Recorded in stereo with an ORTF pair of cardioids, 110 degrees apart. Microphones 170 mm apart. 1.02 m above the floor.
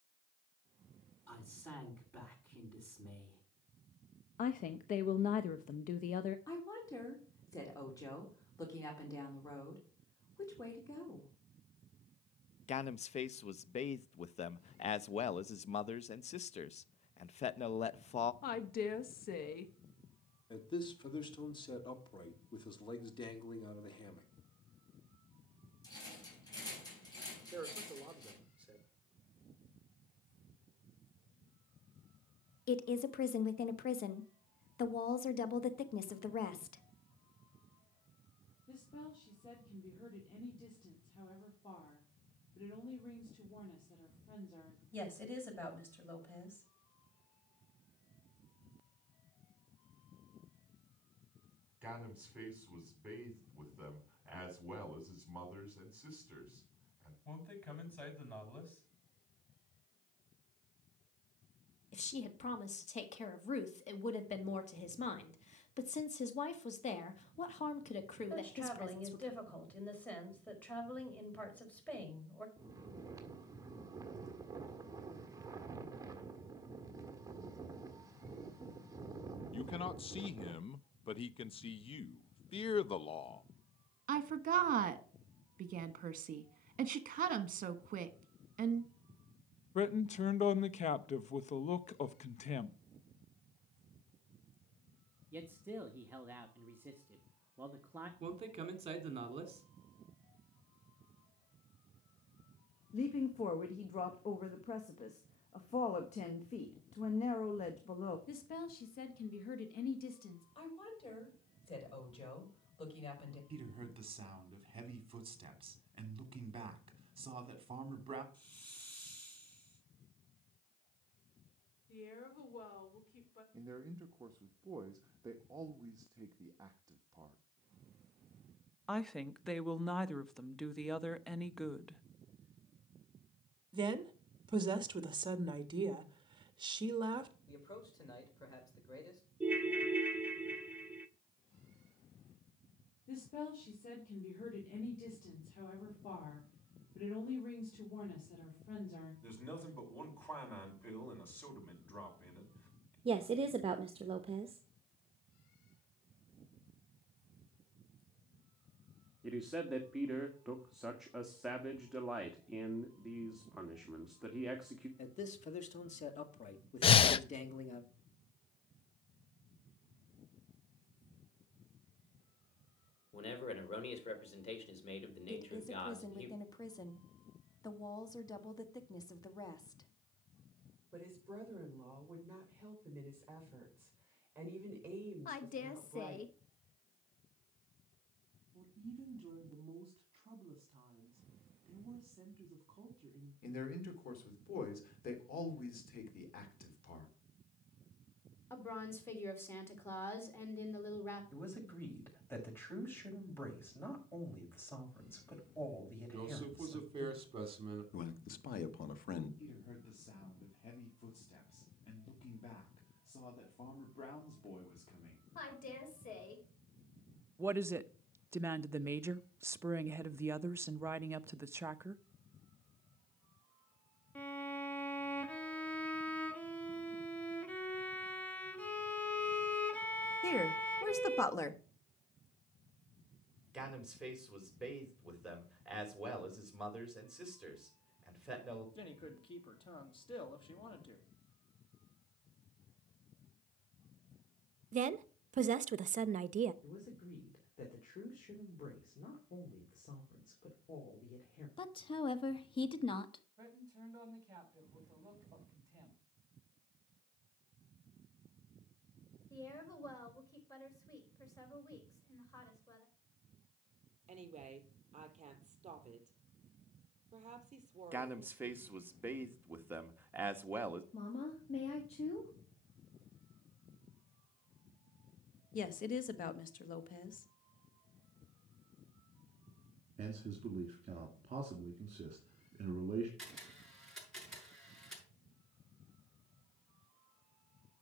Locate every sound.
1.3 s a man speaking: 10° left, 7 m
4.4 s a woman speaking: 55° left, 0.7 m
6.5 s a woman speaking: 20° left, 2.5 m
12.7 s a man speaking: 40° left, 0.6 m
18.4 s a woman speaking: 65° left, 0.9 m
20.5 s a man speaking: 30° left, 2 m
25.8 s a rattle: 25° left, 4.5 m
27.5 s a man speaking: 10° right, 3.5 m
32.7 s a woman speaking: 65° left, 1.3 m
38.7 s a woman speaking: 30° left, 3 m
44.9 s a woman speaking: 15° left, 7.5 m
51.8 s a man speaking: 5° right, 6.5 m
57.2 s a man speaking: 10° left, 7.5 m
61.9 s a woman speaking: 45° left, 2 m
68.3 s a woman speaking: 10° left, 4.5 m
72.6 s snoring: 20° right, 1.6 m
79.5 s a man speaking: 35° left, 0.6 m
84.1 s a woman speaking: 55° right, 1.4 m
89.8 s a man speaking: 45° left, 0.8 m
95.3 s a man speaking: 10° right, 1.4 m
98.2 s a man speaking: 35° right, 3 m
102.9 s a woman speaking: 45° left, 1.4 m
108.3 s a woman speaking: 70° left, 1.7 m
110.5 s a woman speaking: 35° left, 5.5 m
113.5 s a man speaking: 30° right, 3 m
118.3 s a hiss: 10° left, 7.5 m
121.9 s a woman speaking: 65° left, 3.5 m
123.5 s a man speaking: 20° right, 1.1 m
128.9 s a woman speaking: 5° left, 0.8 m
133.7 s a woman speaking: 25° right, 1.4 m
137.5 s a man speaking: 25° left, 5 m
139.4 s a ringtone: 10° right, 1.0 m
143.1 s a woman speaking: 60° left, 3 m
149.2 s a man speaking: 10° left, 7.5 m
153.1 s a woman speaking: 35° right, 1.0 m
159.2 s a man speaking: straight ahead, 1.7 m
165.0 s a man speaking: 45° left, 1.9 m
166.8 s breathing: 35° left, 0.5 m
173.1 s a man speaking: 40° left, 3 m
175.3 s a woman speaking: 25° left, 1.8 m
180.9 s a woman speaking: 10° right, 5 m
185.2 s a woman speaking: 55° left, 1.1 m
188.5 s a woman speaking: 35° right, 2.5 m
193.4 s a man speaking: 60° left, 3.5 m
198.5 s a woman speaking: 15° left, 3.5 m
201.3 s a man speaking: 15° left, 6.5 m
206.1 s a man speaking: 35° right, 3 m
207.9 s a man speaking: 60° left, 1.4 m
209.4 s a man speaking: 40° left, 3 m
215.3 s a woman speaking: 55° left, 5 m
217.4 s a woman speaking: 15° right, 0.7 m
224.2 s a violin: 10° left, 1.3 m
230.2 s a woman speaking: 20° left, 1.1 m
233.5 s a man speaking: 5° right, 5 m
238.8 s a man speaking: 30° left, 2.5 m
244.7 s a woman speaking: 50° right, 0.8 m
246.6 s a man speaking: 50° left, 3 m
251.6 s a woman speaking: 30° left, 1.3 m
253.4 s a man speaking: 20° right, 5.5 m
259.3 s a woman speaking: 20° left, 4.5 m
264.1 s a woman speaking: 40° right, 3.5 m
267.9 s a man speaking: 10° right, 1.4 m
270.9 s a woman speaking: 40° left, 2.5 m
275.5 s a woman speaking: 55° left, 1.3 m
280.0 s a man speaking: 40° right, 2.5 m
283.2 s a camera shutter: 5° left, 7 m